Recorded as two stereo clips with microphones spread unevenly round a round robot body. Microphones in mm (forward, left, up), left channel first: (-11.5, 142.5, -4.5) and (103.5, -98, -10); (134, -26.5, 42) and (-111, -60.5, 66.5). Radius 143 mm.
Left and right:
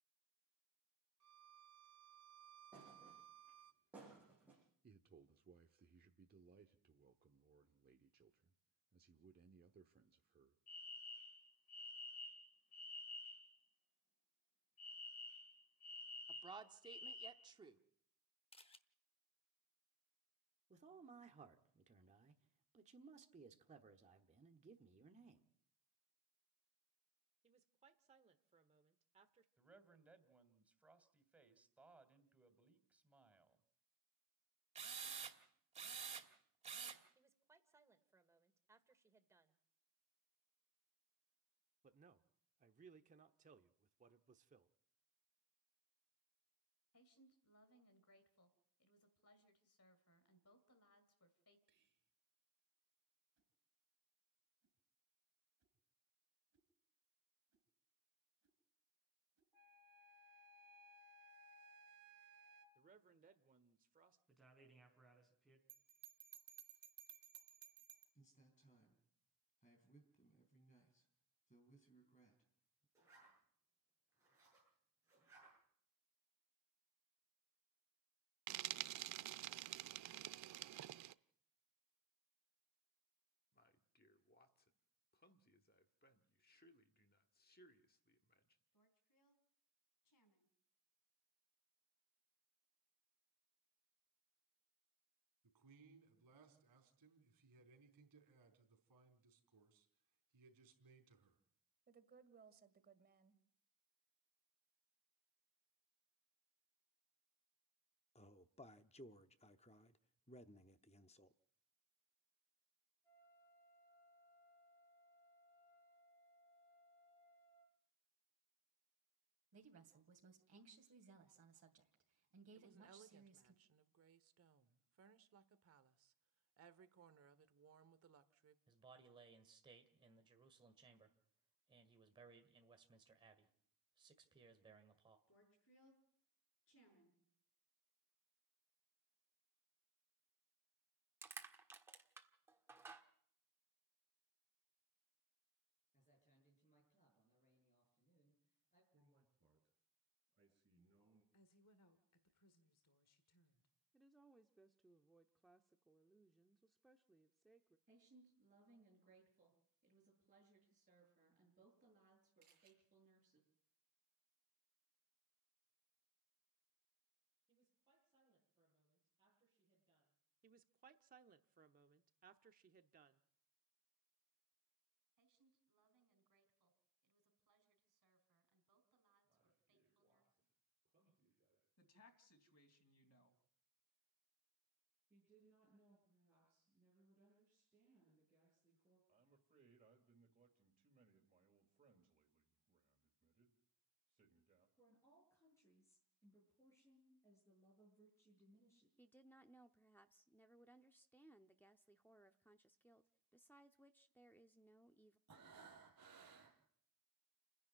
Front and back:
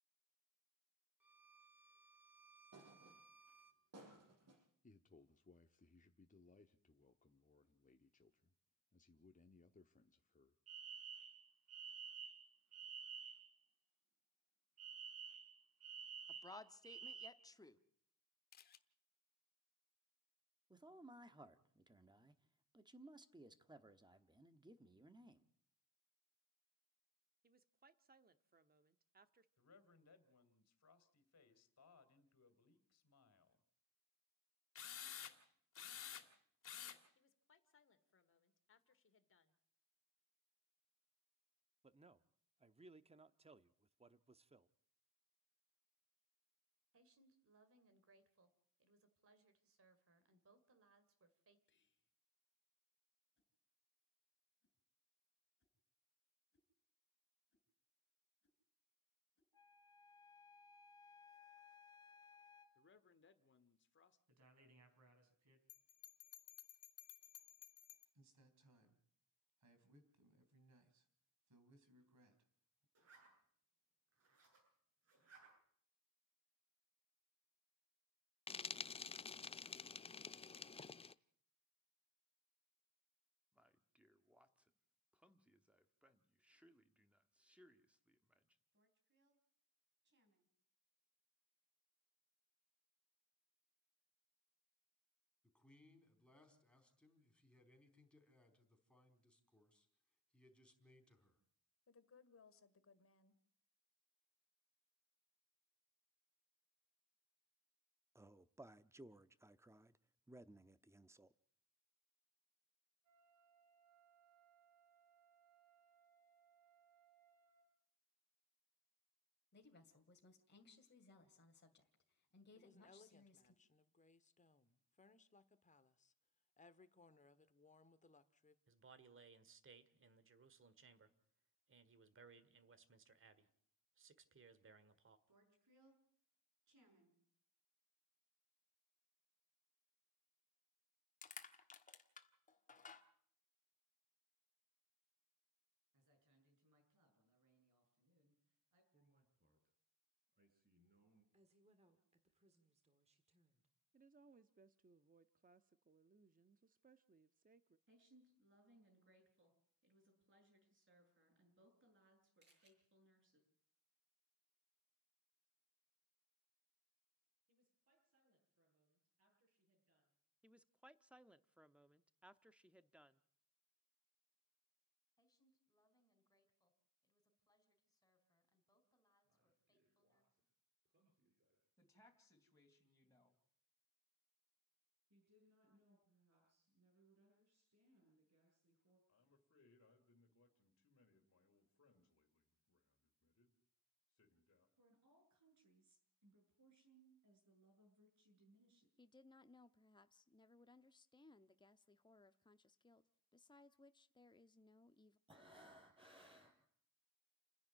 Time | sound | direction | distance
1.2 | a violin | 85° right | 1.5 m
2.7 | a thud | 150° right | 8 m
4.8 | a man speaking | 30° right | 1.1 m
10.7 | a fire alarm | 175° left | 3 m
16.3 | a woman speaking | 25° right | 1.2 m
18.5 | a camera shutter | 50° left | 1.0 m
20.7 | a man speaking | 105° right | 1.4 m
27.4 | a woman speaking | 125° right | 1.2 m
29.6 | a man speaking | 20° left | 2.5 m
34.8 | a drill | 5° right | 2.5 m
37.1 | a woman speaking | 15° left | 2 m
41.8 | a man speaking | 110° right | 0.8 m
46.9 | a woman speaking | 155° left | 2.5 m
51.7 | whispering | 20° right | 2.5 m
53.4 | a whoosh | 35° right | 5 m
59.5 | a flute | 65° right | 3.5 m
62.8 | a man speaking | 10° right | 1.4 m
64.3 | a man speaking | 155° right | 4.5 m
65.7 | a bell | 15° right | 2.5 m
68.2 | a man speaking | straight behind | 4 m
73.0 | a zipper | 145° right | 9.5 m
78.5 | frying | 55° right | 0.6 m
83.5 | a man speaking | 100° left | 1.5 m
88.7 | a woman speaking | 135° left | 4 m
95.4 | a man speaking | 80° right | 4.5 m
101.9 | a woman speaking | 15° right | 2 m
108.2 | a man speaking | 110° left | 0.7 m
113.0 | a flute | 160° right | 6.5 m
119.5 | a woman speaking | 35° right | 2.5 m
122.5 | a woman speaking | 45° right | 1.2 m
128.7 | a man speaking | 135° right | 1.8 m
135.3 | a woman speaking | 165° left | 8.5 m
141.2 | crushing | 10° left | 1.5 m
145.9 | a man speaking | straight behind | 7 m
148.9 | a man speaking | 120° right | 8 m
151.3 | a woman speaking | 120° left | 1.7 m
153.9 | a woman speaking | 155° right | 0.7 m
157.9 | a woman speaking | 130° right | 8.5 m
162.4 | a camera shutter | 125° right | 6 m
167.5 | a woman speaking | 140° right | 9.5 m
170.4 | a woman speaking | 80° right | 0.9 m
175.2 | a woman speaking | 65° right | 4.5 m
179.2 | a man speaking | 130° right | 8.5 m
181.8 | a woman speaking | 85° left | 3 m
185.1 | a woman speaking | 150° right | 8 m
189.1 | a man speaking | 10° right | 2.5 m
194.8 | a woman speaking | 165° right | 8 m
199.0 | a woman speaking | 40° left | 0.7 m
205.3 | breathing | 105° right | 3 m